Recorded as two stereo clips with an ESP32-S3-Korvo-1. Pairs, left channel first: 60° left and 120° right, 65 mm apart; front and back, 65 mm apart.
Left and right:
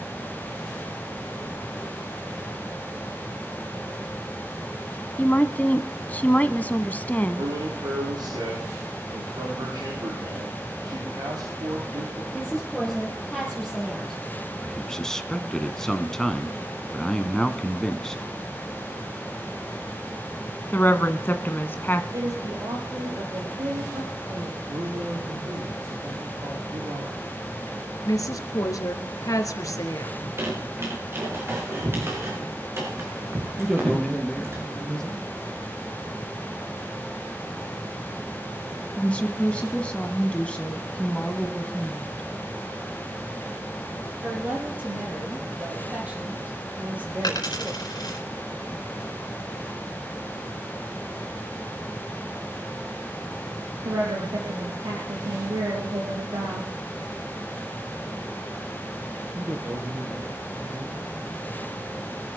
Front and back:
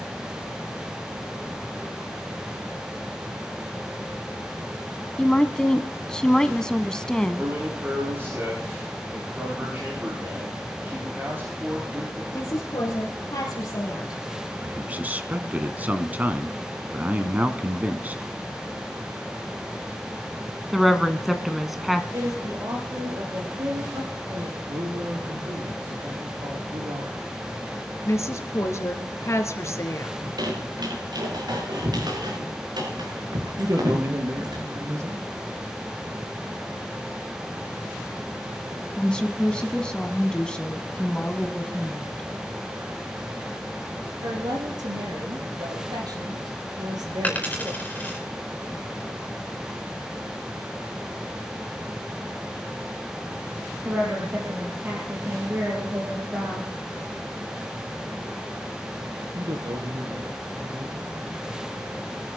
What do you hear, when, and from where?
5.2 s a woman speaking: 65° left, 1.0 m
7.4 s a man speaking: 120° right, 9.5 m
12.3 s a woman speaking: 25° right, 5 m
14.6 s a man speaking: 135° left, 1.4 m
20.7 s a woman speaking: 95° left, 1.3 m
22.1 s a woman speaking: 150° right, 5 m
24.6 s a man speaking: 160° right, 9.5 m
28.1 s a woman speaking: 40° left, 2.5 m
30.2 s a squeak: 175° right, 8.5 m
33.6 s a man speaking: 140° left, 4 m
39.0 s a woman speaking: 45° left, 1.4 m
44.2 s a woman speaking: 175° left, 5 m
47.2 s a dropped coin: 65° left, 4.5 m
53.9 s a woman speaking: 120° right, 4.5 m
59.4 s a man speaking: 175° right, 3.5 m